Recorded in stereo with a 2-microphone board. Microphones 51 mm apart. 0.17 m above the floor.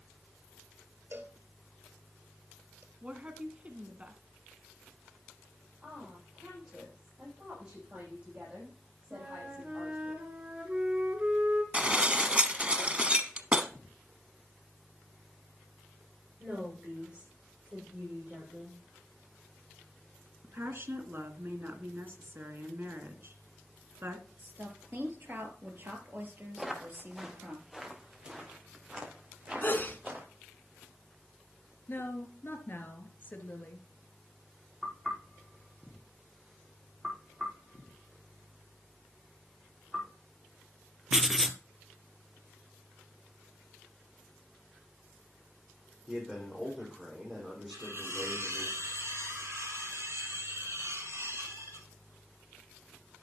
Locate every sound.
1.1 s a cowbell: 45° right (ahead or behind), 1.3 m
3.0 s a woman speaking: 25° right (ahead or behind), 1.2 m
5.8 s a woman speaking: 20° right (ahead or behind), 7.5 m
9.1 s a flute: 30° right (ahead or behind), 2 m
11.7 s dishes clattering: 25° right (ahead or behind), 1.0 m
16.4 s a woman speaking: 25° right (ahead or behind), 8.5 m
20.4 s a woman speaking: 50° right (ahead or behind), 2 m
24.4 s a woman speaking: 40° right (ahead or behind), 3 m
26.6 s footsteps: 10° right (ahead or behind), 4.5 m; by 30.3 s 35° right (ahead or behind), 3 m
29.6 s a sneeze: 40° left (ahead or behind), 2 m
31.9 s a woman speaking: 40° left (ahead or behind), 2.5 m
34.8 s knocking: 10° right (ahead or behind), 4.5 m
41.1 s writing: 10° right (ahead or behind), 0.9 m
46.1 s a man speaking: 10° right (ahead or behind), 6.5 m
47.7 s cutlery clinking: 65° right (ahead or behind), 3 m